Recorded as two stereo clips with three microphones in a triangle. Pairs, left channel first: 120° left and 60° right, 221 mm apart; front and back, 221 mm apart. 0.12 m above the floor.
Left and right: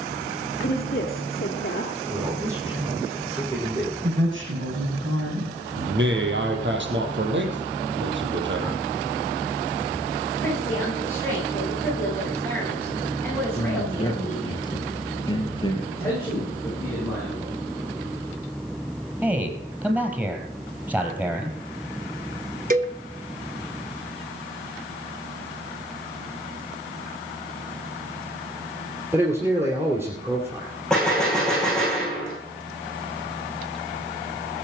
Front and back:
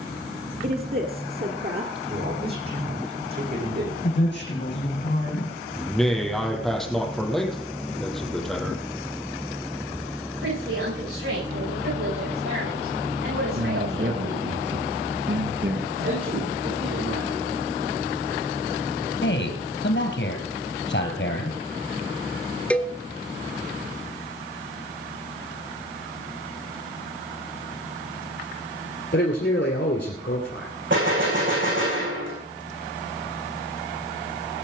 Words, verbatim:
It is this, said Kraft. Well, this child forbidded it. Vegetables in the garden. May I pass lot for length, answered the tenor. Princely unconstrained was the privilege of retirement, and what is frailty of leave. Hey, come back here, shouted Perrin. But it was nearly always in profile.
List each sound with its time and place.
0.6 s a woman speaking: 150° left, 2 m
2.1 s a man speaking: 140° right, 7.5 m
4.0 s a woman speaking: 35° right, 6.5 m
5.8 s a man speaking: 90° right, 3 m
10.4 s a woman speaking: 160° right, 10 m
13.6 s a man speaking: 175° right, 2.5 m
15.9 s a man speaking: 160° right, 9.5 m
19.2 s a man speaking: 20° left, 3 m
22.7 s a cowbell: 80° right, 1.2 m
29.1 s a man speaking: 15° left, 2.5 m
30.9 s a gunshot: 155° right, 8.5 m